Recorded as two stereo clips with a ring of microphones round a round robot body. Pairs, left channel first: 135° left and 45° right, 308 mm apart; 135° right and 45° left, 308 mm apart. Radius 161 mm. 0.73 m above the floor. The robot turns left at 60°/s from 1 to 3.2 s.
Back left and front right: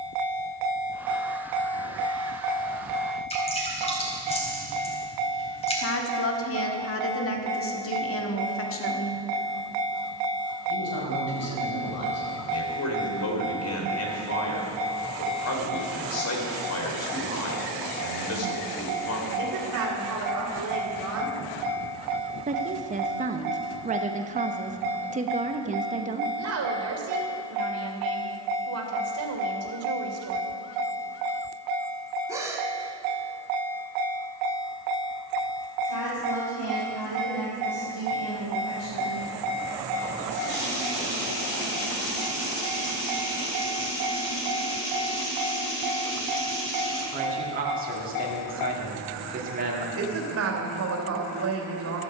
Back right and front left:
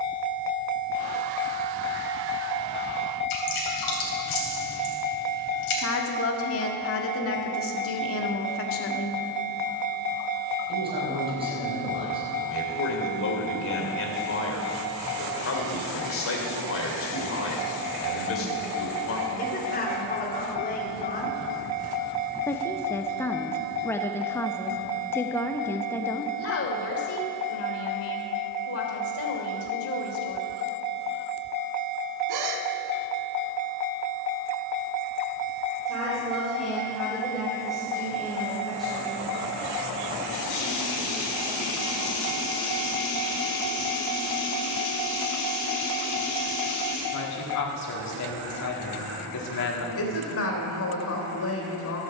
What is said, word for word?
Tad's gloved hand patted the neck of the subdued animal affectionately. He was not one too sentimentalized. I accordingly loaded again and fired, but probably from excitement fired too high, and the missile flew far. This is Adam calling off the leg, John. But he says signs, rather than causes, to guard against our dog. Hello, Darcy, went on a young man, who walked unsteadily into the jewelry store. Tad's gloved hand patted the neck of the subdued animal affectionately. My chief officer was standing beside me. This man... Is it Madam calling off the leg, John?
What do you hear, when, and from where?
3.3 s dripping: 155° right, 3.5 m
5.8 s a woman speaking: straight behind, 1.6 m
10.7 s a man speaking: 120° left, 4 m
12.5 s a man speaking: 175° left, 2.5 m
19.4 s a woman speaking: 75° right, 2 m
22.5 s a woman speaking: 65° right, 0.9 m
26.4 s a woman speaking: 90° right, 2.5 m
32.3 s a gasp: 35° left, 1.3 m
35.9 s a woman speaking: 135° left, 4 m
40.3 s a running tap: 170° right, 4 m
47.1 s a man speaking: 105° right, 1.9 m
50.0 s a woman speaking: 95° right, 3 m